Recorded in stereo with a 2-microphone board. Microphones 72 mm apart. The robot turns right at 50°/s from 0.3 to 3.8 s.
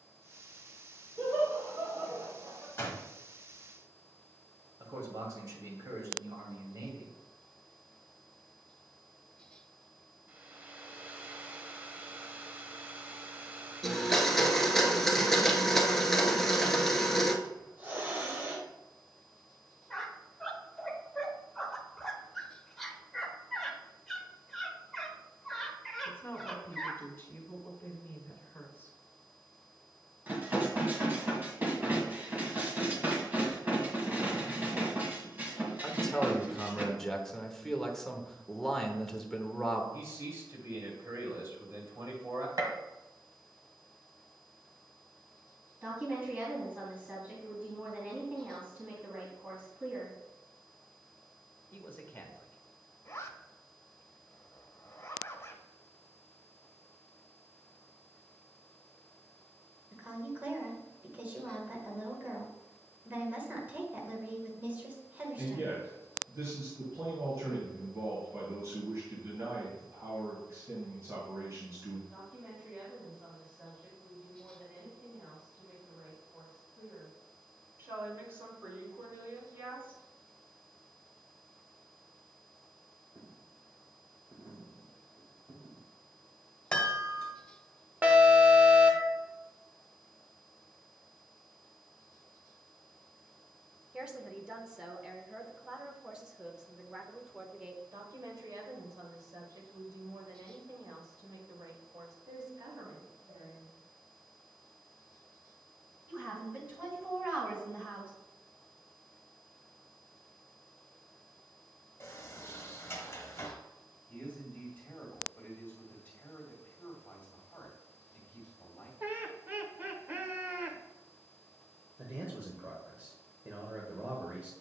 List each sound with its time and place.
1.2 s laughter: 5° left (ahead or behind), 2.5 m; by 2.7 s 50° right (ahead or behind), 2.5 m
2.8 s a door slam: 35° left (ahead or behind), 1.6 m; by 3.1 s 20° left (ahead or behind), 1.6 m
4.8 s a man speaking: 50° right (ahead or behind), 2.5 m
10.3 s a hair dryer: 25° right (ahead or behind), 0.6 m
13.8 s a blender: 5° left (ahead or behind), 1.2 m
17.4 s a hiss: 25° right (ahead or behind), 1.5 m
19.9 s a squeak: 5° left (ahead or behind), 1.1 m
26.1 s a woman speaking: 30° left (ahead or behind), 1.7 m
30.3 s dishes clattering: 25° right (ahead or behind), 1.7 m
35.8 s a man speaking: 5° left (ahead or behind), 1.0 m
39.9 s a man speaking: 40° right (ahead or behind), 2.5 m
42.6 s a gunshot: 50° right (ahead or behind), 1.3 m
45.8 s a woman speaking: 25° right (ahead or behind), 2.5 m
51.7 s a man speaking: 25° left (ahead or behind), 1.0 m
53.0 s a zipper: 40° left (ahead or behind), 0.8 m
59.9 s a woman speaking: 25° right (ahead or behind), 1.6 m
65.4 s a man speaking: 45° right (ahead or behind), 2.5 m
72.1 s a woman speaking: 25° right (ahead or behind), 2 m
77.8 s a woman speaking: 35° right (ahead or behind), 2.5 m
83.2 s a dropped coin: 55° right (ahead or behind), 3.5 m
86.7 s a chime: 10° left (ahead or behind), 2.0 m
88.0 s an alarm: 25° right (ahead or behind), 0.8 m
93.9 s a woman speaking: 10° right (ahead or behind), 0.8 m
97.9 s a woman speaking: 55° right (ahead or behind), 1.5 m
102.3 s a woman speaking: 65° right (ahead or behind), 3 m
106.1 s a woman speaking: 20° right (ahead or behind), 2 m
112.0 s a sliding door: 35° left (ahead or behind), 1.1 m
114.1 s a man speaking: 25° left (ahead or behind), 2 m
119.0 s laughter: 25° right (ahead or behind), 1.2 m
122.0 s a man speaking: 30° right (ahead or behind), 1.2 m